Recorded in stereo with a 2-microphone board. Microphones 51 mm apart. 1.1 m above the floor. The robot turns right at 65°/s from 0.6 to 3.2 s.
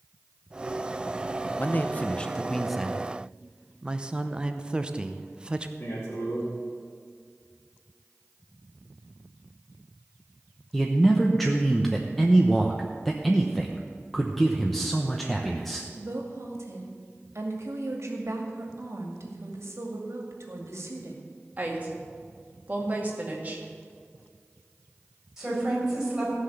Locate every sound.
1.6 s a man speaking: 105° left, 0.7 m; by 5.7 s 145° right, 0.7 m
5.8 s a man speaking: 55° left (ahead or behind), 3 m
10.7 s a man speaking: centre (ahead or behind), 0.8 m
16.0 s a woman speaking: 70° right (ahead or behind), 2 m
21.6 s a woman speaking: 30° right (ahead or behind), 2.5 m
25.4 s a woman speaking: 10° right (ahead or behind), 5 m